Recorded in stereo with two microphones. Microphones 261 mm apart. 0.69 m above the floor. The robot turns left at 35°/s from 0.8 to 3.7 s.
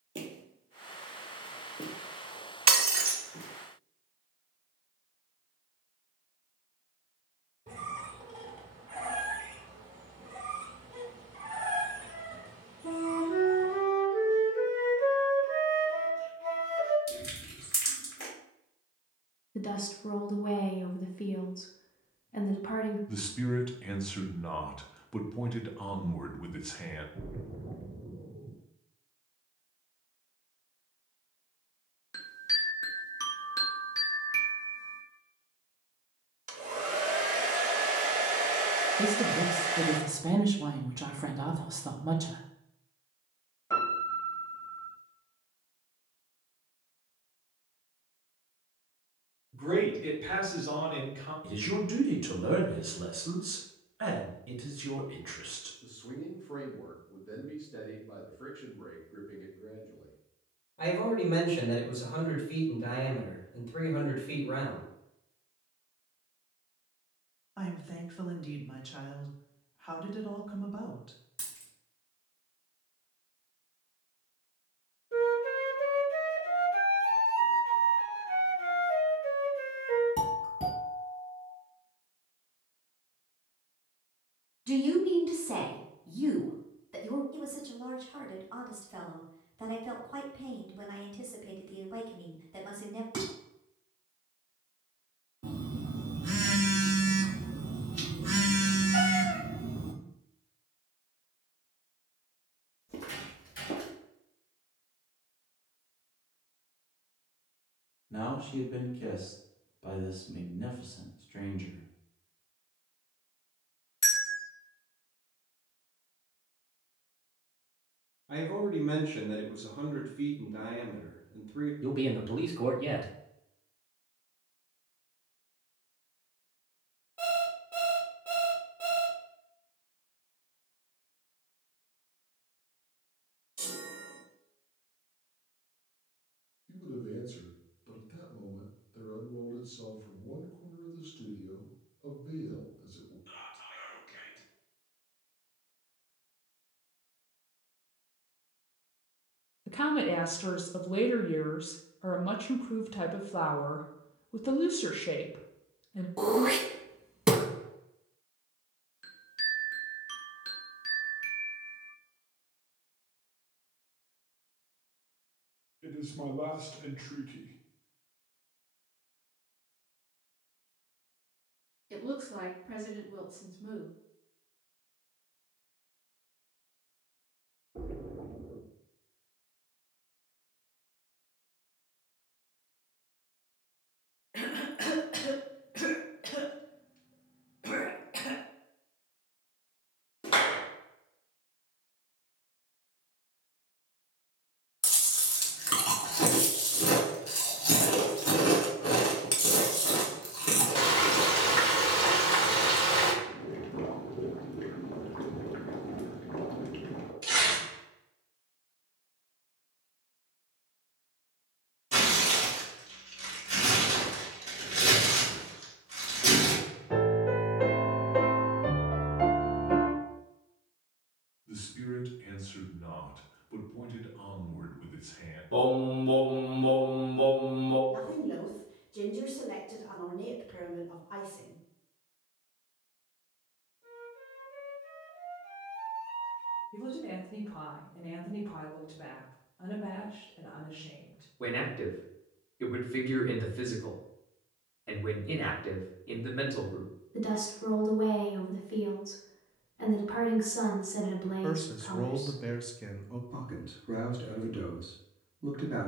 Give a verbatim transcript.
The dust rolled away over the fields, and the departing The spirit answered not, but pointed onward with its hand. Taste of this, it is the Spanish wine which our friend Athos thought much of. Great, it passes on in com- It is your duty to learn his lessons, and it is your interest. The swinging framework would then be steadied by the friction brake gripping it gradually. I have already mentioned that it was one hundred feet in diameter and three hundred feet round. I am thankful indeed, my child. How did it all come about? Do you mean to say, you, that you're... He was such a large-hearted, honest fellow, that I felt quite pained when I anticipated the awakening that must inevitably... Now she had been kissed by this magnificent stranger. I have already mentioned that it was one hundred feet in diameter and three... You'll be in the police court yet. He would have answered, but at that moment there unrolled itself from one corner of the studio a veil, as it were. The comet asters of later years are a much improved type of flower with a looser shape and It is my last entreaty. It looks like President Wilson's move. The spirit answered not, but pointed onward with its hand. Boom, boom, boom, boom, boom. Nothing loath, Ginger selected an ornate pyramid of icing. He looked at Anthony Pye, and Anthony Pye looked back, unabashed and unashamed. When active, it would figure in the physical, and when inactive, in the mental group. The dust rolled away over the fields, and the departing sun set it ablaze with colors. Ursus rolled the bearskin over pocket, roused out of a doze, looked about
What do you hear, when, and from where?
0.1 s footsteps: 50° right (ahead or behind), 1.0 m; by 3.5 s 10° right (ahead or behind), 1.7 m
2.7 s breaking glass: 60° right (ahead or behind), 0.8 m; by 3.2 s 55° right (ahead or behind), 0.8 m
7.7 s a squeak: 30° right (ahead or behind), 1.1 m
12.8 s a flute: 45° left (ahead or behind), 2 m
17.1 s crushing: 85° left, 1.5 m
19.6 s a woman speaking: 30° left (ahead or behind), 0.5 m
23.1 s a man speaking: 5° left (ahead or behind), 0.6 m
27.1 s a splash: 20° right (ahead or behind), 1.3 m
32.1 s a chime: 15° left (ahead or behind), 0.6 m
36.5 s a hair dryer: 30° right (ahead or behind), 0.8 m
39.0 s a woman speaking: 15° right (ahead or behind), 0.7 m
43.7 s a piano: 10° left (ahead or behind), 1.2 m
49.5 s a man speaking: 35° right (ahead or behind), 1.6 m
51.4 s a man speaking: 55° right (ahead or behind), 0.8 m
55.8 s a man speaking: 15° left (ahead or behind), 1.3 m
60.8 s a man speaking: 35° left (ahead or behind), 2.0 m
67.6 s a woman speaking: centre (ahead or behind), 1.3 m
71.4 s a dropped coin: 65° left (ahead or behind), 1.8 m
75.1 s a flute: 60° left (ahead or behind), 1.2 m
80.2 s a doorbell: 30° left (ahead or behind), 1.8 m
84.7 s a woman speaking: 10° right (ahead or behind), 1.3 m
87.3 s a woman speaking: 15° right (ahead or behind), 1.3 m
93.1 s dishes clattering: 15° right (ahead or behind), 1.8 m
95.4 s a phone buzzing: 75° right (ahead or behind), 0.7 m
98.9 s a cat meowing: 55° left (ahead or behind), 1.1 m
102.9 s footsteps: 25° left (ahead or behind), 1.6 m; by 103.9 s 40° left (ahead or behind), 1.5 m
108.1 s a man speaking: 35° left (ahead or behind), 1.4 m
114.0 s a bell: 75° left (ahead or behind), 1.4 m
118.3 s a man speaking: 45° right (ahead or behind), 0.7 m
121.8 s a man speaking: 40° right (ahead or behind), 1.7 m
127.2 s an alarm clock: 5° left (ahead or behind), 1.2 m
133.6 s a chime: 35° right (ahead or behind), 1.4 m
136.7 s a man speaking: 40° left (ahead or behind), 2.0 m
143.3 s whispering: 40° left (ahead or behind), 1.0 m
149.7 s a woman speaking: 25° left (ahead or behind), 0.5 m
156.2 s throat clearing: 5° right (ahead or behind), 0.6 m
159.0 s a chime: 60° left (ahead or behind), 0.8 m
165.8 s a man speaking: 35° right (ahead or behind), 1.9 m
171.9 s a woman speaking: 40° right (ahead or behind), 1.4 m
177.8 s a splash: 45° right (ahead or behind), 1.4 m
184.3 s a cough: 30° left (ahead or behind), 0.8 m
190.2 s a clap: 20° left (ahead or behind), 1.0 m
194.8 s chewing: 70° left (ahead or behind), 0.8 m
200.8 s frying: 20° left (ahead or behind), 1.0 m
203.2 s boiling: 40° left (ahead or behind), 0.9 m
207.2 s tearing paper: 15° right (ahead or behind), 1.0 m
211.9 s tearing paper: 25° right (ahead or behind), 1.2 m
216.9 s a piano: centre (ahead or behind), 1.1 m
221.5 s a man speaking: 30° left (ahead or behind), 1.8 m
225.5 s singing: 70° left (ahead or behind), 1.5 m
227.9 s a woman speaking: 25° left (ahead or behind), 2 m
233.8 s a flute: 30° right (ahead or behind), 2 m
236.7 s a woman speaking: 10° left (ahead or behind), 1.2 m
241.4 s a man speaking: 10° left (ahead or behind), 1.6 m
247.1 s a woman speaking: 50° left (ahead or behind), 1.3 m
251.4 s a man speaking: centre (ahead or behind), 0.5 m
253.3 s a man speaking: 35° right (ahead or behind), 1.3 m